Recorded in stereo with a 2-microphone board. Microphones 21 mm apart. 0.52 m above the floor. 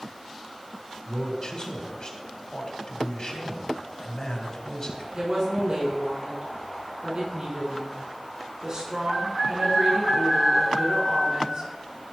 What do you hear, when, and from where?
1.1 s a man speaking: 40° left (ahead or behind), 3 m
5.1 s a woman speaking: 30° right (ahead or behind), 6.5 m